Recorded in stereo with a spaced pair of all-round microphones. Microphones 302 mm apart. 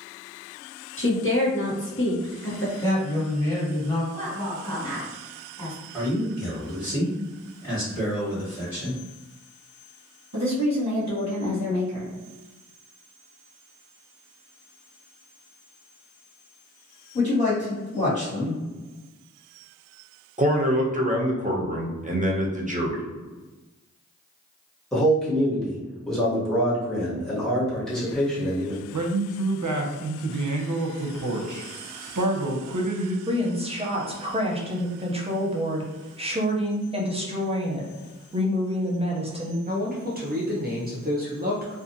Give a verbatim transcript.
She dared not speak. That young man did not... What will come out? Are you ill, Lucy? Asked Beryl with affection. For this reason they adored him as their maker. Would you like to watch them? Coroner looked around the courtroom and then at the jury. The whole community was on the broad grin, and our participation in the... Brenton flew back into the angle of the porch. Spargo quitted his... Brian's shots crashed into the control board, shorting and destroying it, removing the medicine. I wonderful to read the names of those who loved her.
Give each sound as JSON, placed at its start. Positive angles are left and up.
{"t": 1.0, "sound": "a woman speaking", "side_deg": 40, "distance_m": 1.0}
{"t": 2.8, "sound": "a woman speaking", "side_deg": 15, "distance_m": 1.7}
{"t": 4.1, "sound": "a woman speaking", "side_deg": 15, "distance_m": 1.9}
{"t": 5.9, "sound": "a man speaking", "side_deg": 5, "distance_m": 1.6}
{"t": 10.3, "sound": "a woman speaking", "side_deg": -60, "distance_m": 1.0}
{"t": 17.1, "sound": "a man speaking", "side_deg": 25, "distance_m": 1.6}
{"t": 20.4, "sound": "a man speaking", "side_deg": -25, "distance_m": 0.6}
{"t": 24.9, "sound": "a man speaking", "side_deg": 0, "distance_m": 1.4}
{"t": 28.9, "sound": "a man speaking", "side_deg": -80, "distance_m": 0.6}
{"t": 33.3, "sound": "a woman speaking", "side_deg": -20, "distance_m": 0.6}
{"t": 39.7, "sound": "a man speaking", "side_deg": -30, "distance_m": 0.6}